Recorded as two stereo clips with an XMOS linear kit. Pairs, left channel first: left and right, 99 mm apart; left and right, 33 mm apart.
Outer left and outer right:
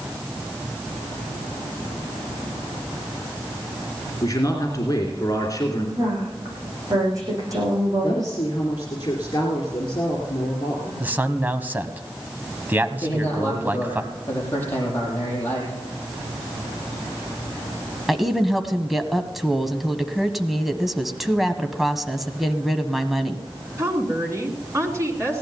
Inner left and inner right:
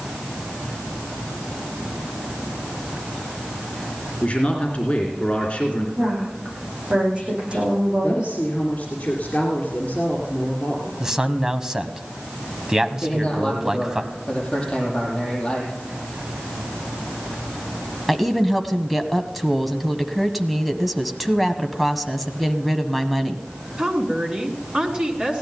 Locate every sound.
4.2 s a man speaking: 35° left (ahead or behind), 3 m
6.0 s a woman speaking: 35° right (ahead or behind), 9 m
8.0 s a woman speaking: 40° left (ahead or behind), 3 m
11.0 s a man speaking: 20° right (ahead or behind), 1.0 m
13.0 s a man speaking: 20° left (ahead or behind), 7 m
18.1 s a woman speaking: centre (ahead or behind), 1.3 m
23.8 s a woman speaking: 30° right (ahead or behind), 2.5 m